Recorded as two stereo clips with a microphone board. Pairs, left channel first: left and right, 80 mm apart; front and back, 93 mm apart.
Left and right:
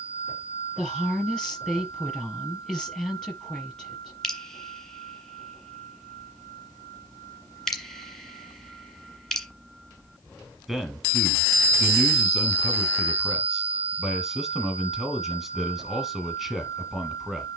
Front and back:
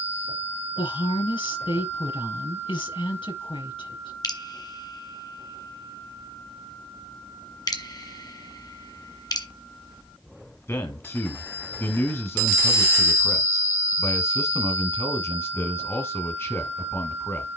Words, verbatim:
The harness they put on is antiquated. Then, too, the news is uncovered for the press by a system of intelligence that is also a check upon the press.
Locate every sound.
0.8 s a woman speaking: 5° left, 4.5 m
4.2 s dripping: 5° left, 2 m
10.7 s a man speaking: 10° right, 1.5 m